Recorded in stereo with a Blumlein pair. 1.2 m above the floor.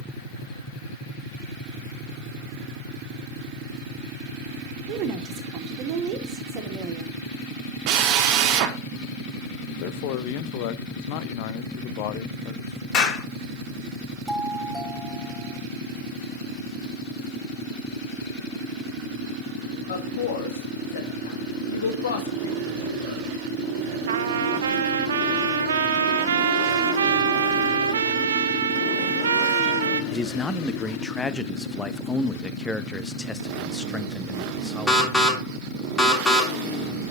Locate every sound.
4.9 s a woman speaking: 35° right, 1.9 m
7.9 s a drill: 40° right, 1.1 m
9.8 s a man speaking: 45° left, 0.6 m
12.9 s a clap: 30° left, 3.5 m
14.3 s a doorbell: straight ahead, 3.5 m
19.9 s a woman speaking: 60° left, 2.0 m
24.1 s a trumpet: 65° right, 0.7 m
30.1 s a man speaking: 10° left, 0.8 m
34.9 s an alarm: 5° left, 4 m